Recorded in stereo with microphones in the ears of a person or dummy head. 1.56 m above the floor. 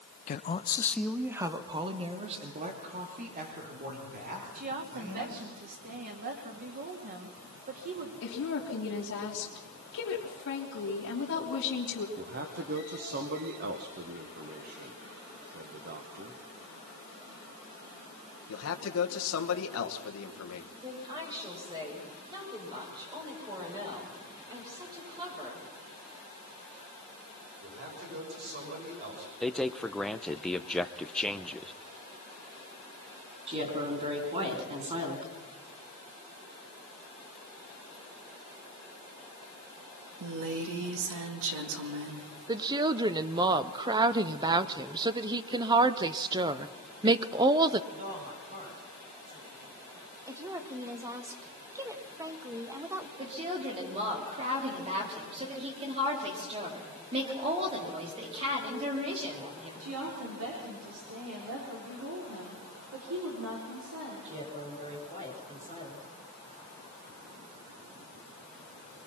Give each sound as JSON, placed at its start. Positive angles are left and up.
{"t": 0.3, "sound": "a man speaking", "side_deg": 50, "distance_m": 0.9}
{"t": 4.5, "sound": "a woman speaking", "side_deg": -50, "distance_m": 2.5}
{"t": 8.2, "sound": "a woman speaking", "side_deg": 70, "distance_m": 3.0}
{"t": 12.2, "sound": "a man speaking", "side_deg": -50, "distance_m": 1.5}
{"t": 18.5, "sound": "a man speaking", "side_deg": 85, "distance_m": 1.7}
{"t": 20.8, "sound": "a woman speaking", "side_deg": -20, "distance_m": 7.5}
{"t": 27.6, "sound": "a man speaking", "side_deg": -60, "distance_m": 7.0}
{"t": 29.4, "sound": "a man speaking", "side_deg": 5, "distance_m": 0.8}
{"t": 33.5, "sound": "a woman speaking", "side_deg": -35, "distance_m": 3.5}
{"t": 40.2, "sound": "a woman speaking", "side_deg": -70, "distance_m": 1.9}
{"t": 42.5, "sound": "a woman speaking", "side_deg": -20, "distance_m": 0.8}
{"t": 47.9, "sound": "a woman speaking", "side_deg": -40, "distance_m": 9.5}
{"t": 50.3, "sound": "a woman speaking", "side_deg": -15, "distance_m": 1.5}
{"t": 53.2, "sound": "a woman speaking", "side_deg": -30, "distance_m": 4.5}
{"t": 59.8, "sound": "a woman speaking", "side_deg": -75, "distance_m": 4.0}
{"t": 64.2, "sound": "a woman speaking", "side_deg": -35, "distance_m": 6.5}